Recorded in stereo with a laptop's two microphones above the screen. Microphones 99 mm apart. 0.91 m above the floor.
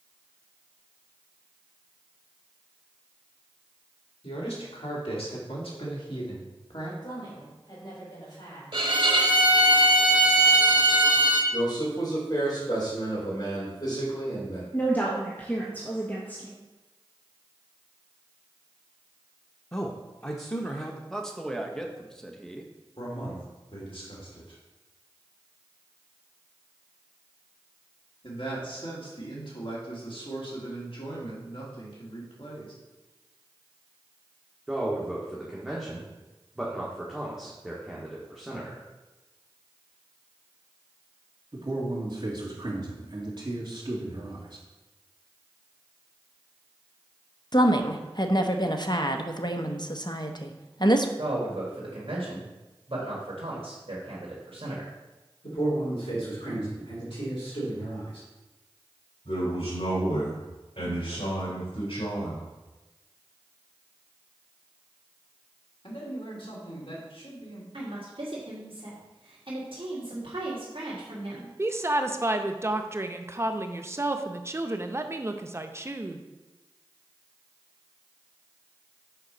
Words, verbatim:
The artist who carved this had once been a heathen. Perhaps Joseph was a fair specimen of a man physically and mentally. No doubt my appearance was against me. Oh, I'd sooner have. That's the way I get them, said he. For a month, they discussed it. In that sense, the intellect is the source of an enjoyment nothing can replace. Shaw would vote for the convention, but not for Thomas, their candidate for senator. The poor woman's face was crimson, and the tears stood in her eyes. Plumbing had never been a fad with Raymond's society, and this Shaw would vote for the convention, but not for Thomas, their candidate for senator. The poor woman's face was crimson, and the tears stood in her eyes. There was nowhere any sign of the child. And then we learned something that should be important. I must visit him, he said, and obtain some pious grant from him. Be satisfied with doctoring and coddling yourself and the children, and let me look as I choose.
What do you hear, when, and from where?
4.2 s a man speaking: 75° left (ahead or behind), 2.5 m; by 6.9 s 55° left (ahead or behind), 2 m
7.0 s a woman speaking: 55° left (ahead or behind), 3.5 m
8.7 s a violin: 60° right (ahead or behind), 1.2 m
11.5 s a man speaking: 45° left (ahead or behind), 3.5 m
14.7 s a woman speaking: 20° left (ahead or behind), 1.3 m
19.7 s a man speaking: 25° left (ahead or behind), 0.5 m
21.1 s a man speaking: 5° left (ahead or behind), 1.1 m
23.0 s a man speaking: 65° left (ahead or behind), 2.5 m
28.2 s a man speaking: 60° left (ahead or behind), 2.5 m
34.7 s a man speaking: 5° right (ahead or behind), 1.7 m
41.5 s a man speaking: 50° right (ahead or behind), 2 m
47.5 s a woman speaking: 50° left (ahead or behind), 0.8 m
51.2 s a man speaking: 70° right (ahead or behind), 1.7 m
55.4 s a man speaking: 70° left (ahead or behind), 3.5 m
59.2 s a man speaking: 80° left, 3 m
65.8 s a man speaking: 65° left (ahead or behind), 2.5 m
67.7 s a woman speaking: 65° right (ahead or behind), 1.7 m
71.6 s a woman speaking: 25° right (ahead or behind), 0.5 m